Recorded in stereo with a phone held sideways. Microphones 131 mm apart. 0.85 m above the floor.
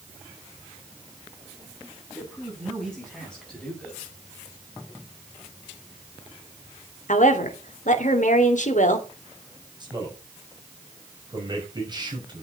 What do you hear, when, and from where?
2.1 s a man speaking: 5° right (ahead or behind), 8.5 m; by 4.1 s centre (ahead or behind), 7.5 m
7.1 s a woman speaking: 65° left (ahead or behind), 2.5 m
9.8 s a man speaking: 30° right (ahead or behind), 6 m